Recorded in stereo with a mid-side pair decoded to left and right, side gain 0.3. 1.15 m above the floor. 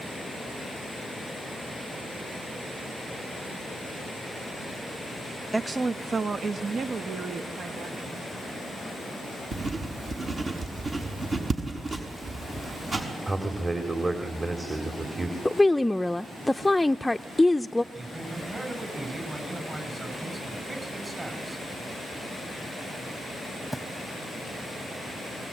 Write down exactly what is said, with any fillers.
Excellent fellow is never weary of my work. Contemplating the lurking menaces of the future. But really, Marilla, the flying part is glo-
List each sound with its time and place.
5.5 s a woman speaking: 25° right, 1.0 m; by 8.3 s 80° right, 4 m
9.5 s writing: 55° right, 5.5 m
13.3 s a man speaking: 35° right, 4 m
15.4 s a woman speaking: 10° left, 0.6 m
17.9 s a man speaking: 40° right, 9 m
23.7 s footsteps: 30° right, 3.5 m